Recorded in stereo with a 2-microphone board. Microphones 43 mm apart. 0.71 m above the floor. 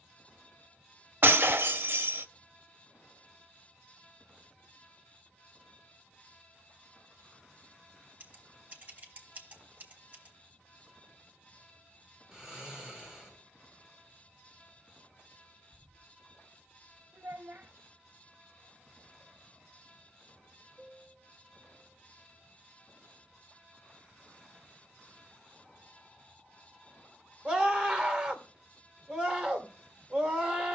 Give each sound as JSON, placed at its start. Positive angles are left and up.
{"t": 1.2, "sound": "breaking glass", "side_deg": -50, "distance_m": 0.9}
{"t": 8.2, "sound": "scissors", "side_deg": -35, "distance_m": 2.0}
{"t": 12.3, "sound": "snoring", "side_deg": -10, "distance_m": 3.5}
{"t": 15.7, "sound": "a bird", "side_deg": -15, "distance_m": 6.5}
{"t": 17.1, "sound": "a child speaking", "side_deg": -60, "distance_m": 0.6}
{"t": 20.8, "sound": "a piano", "side_deg": 10, "distance_m": 3.0}
{"t": 27.4, "sound": "a scream", "side_deg": -10, "distance_m": 3.0}